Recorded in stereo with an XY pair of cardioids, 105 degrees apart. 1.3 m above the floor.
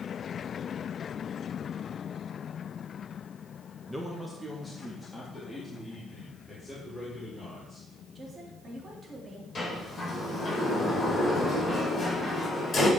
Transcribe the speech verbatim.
No one must be on the streets after eight in the evening, except the regular guards. Joseph, are you going to obey?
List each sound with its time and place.
3.9 s a man speaking: 5° right, 1.3 m; by 7.9 s 15° left, 5 m
8.2 s a woman speaking: 20° right, 3.5 m
9.6 s a sliding door: 45° left, 5 m